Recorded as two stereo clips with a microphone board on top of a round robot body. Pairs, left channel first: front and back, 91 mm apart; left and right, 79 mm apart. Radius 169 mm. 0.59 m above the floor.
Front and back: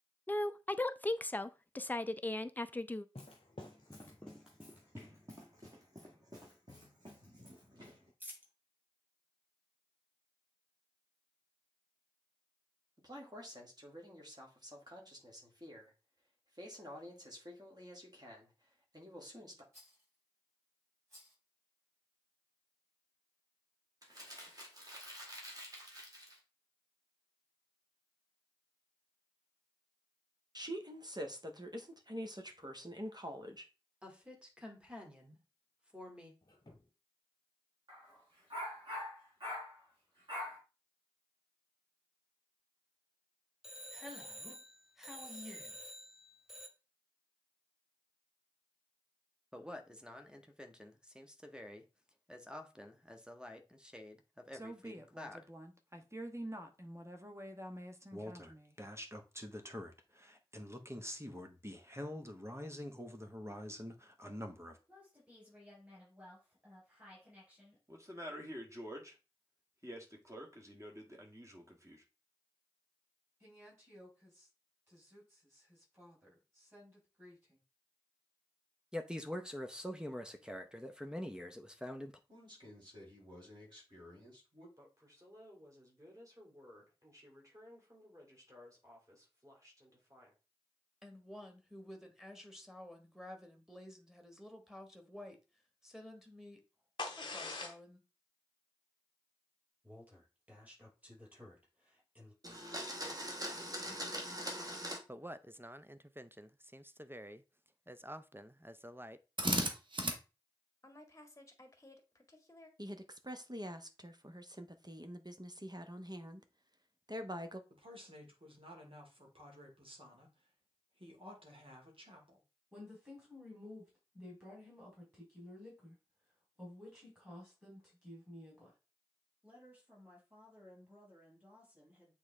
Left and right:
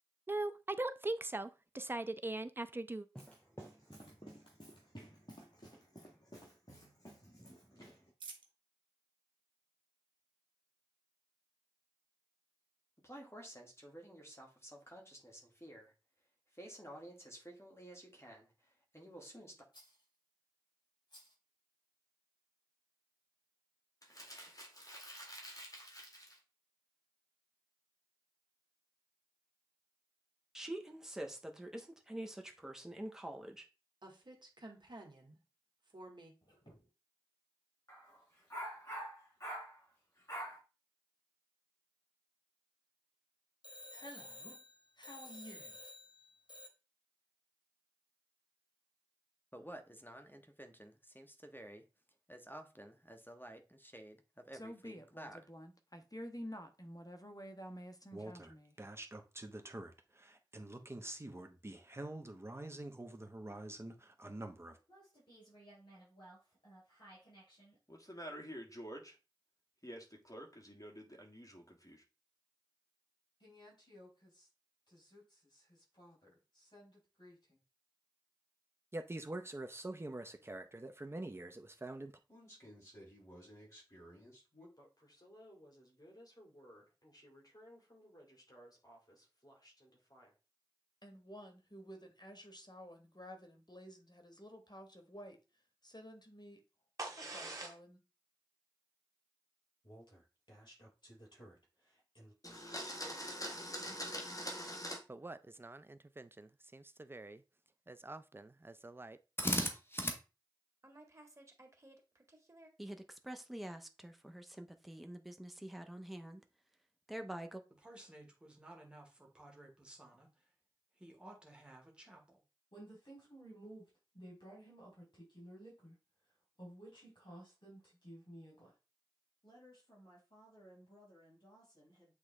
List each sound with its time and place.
0.3 s a woman speaking: 55° right, 0.6 m
3.1 s footsteps: 5° left, 0.8 m; by 8.1 s 140° left, 2.5 m
8.2 s a dropped coin: 110° right, 0.7 m
13.0 s a man speaking: 145° left, 2 m
19.7 s a rattle: 120° left, 3.5 m
24.0 s crumpling: 135° left, 2.0 m
30.6 s a woman speaking: 170° right, 1.4 m
34.0 s a woman speaking: 100° right, 1.9 m
36.4 s a squeak: 50° left, 0.8 m
37.9 s a dog barking: 145° left, 3 m
43.6 s a man speaking: 95° left, 1.4 m
49.5 s a man speaking: 110° left, 1.0 m
54.5 s a woman speaking: 125° left, 1.1 m
58.1 s a man speaking: 130° right, 1.3 m
64.9 s a woman speaking: 110° left, 4 m
67.9 s a man speaking: 130° left, 1.7 m
73.4 s a woman speaking: 115° left, 4.5 m
78.9 s a man speaking: 105° right, 0.8 m
82.3 s a man speaking: 140° left, 4.5 m
84.8 s a woman speaking: 125° left, 2.5 m
91.0 s a woman speaking: 95° left, 1.4 m
97.0 s a crack: 40° right, 0.9 m
99.8 s a man speaking: 110° left, 4.5 m
102.4 s a blender: 135° left, 1.4 m
105.1 s a man speaking: 130° right, 0.6 m
109.4 s a drill: 150° left, 1.1 m
110.8 s a woman speaking: 50° right, 1.7 m
112.8 s a woman speaking: straight behind, 1.0 m
117.7 s a man speaking: 170° right, 2.0 m
122.7 s a woman speaking: 115° left, 3.5 m
129.4 s a woman speaking: 110° left, 5 m